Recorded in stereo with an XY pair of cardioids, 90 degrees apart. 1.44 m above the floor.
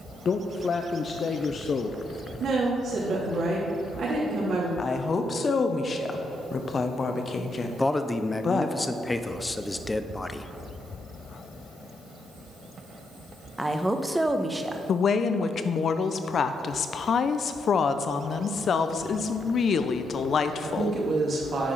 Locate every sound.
0.2 s a man speaking: 50° left, 0.6 m
2.4 s a woman speaking: 55° right, 2.5 m
4.8 s a woman speaking: 45° left, 1.1 m
7.8 s a man speaking: 15° left, 0.7 m
13.6 s a woman speaking: 10° right, 1.0 m
14.9 s a woman speaking: 55° left, 0.7 m
20.6 s a woman speaking: 50° right, 2 m